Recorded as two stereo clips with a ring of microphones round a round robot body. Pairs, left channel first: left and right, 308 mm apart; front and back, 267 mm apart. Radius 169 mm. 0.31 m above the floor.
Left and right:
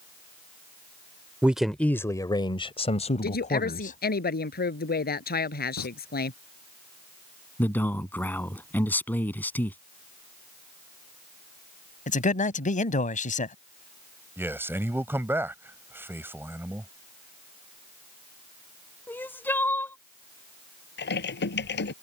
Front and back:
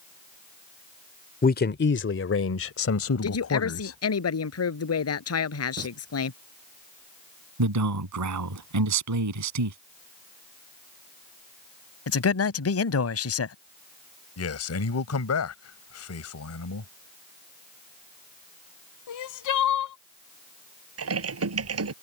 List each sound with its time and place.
1.4 s a man speaking: 10° right; by 4.0 s 25° left
3.2 s a woman speaking: 30° left
5.8 s singing: 135° left
7.6 s a man speaking: 175° left
12.1 s a man speaking: 25° left
14.4 s a man speaking: 10° right
19.1 s crying: 5° left
21.0 s typing on a keyboard: 150° left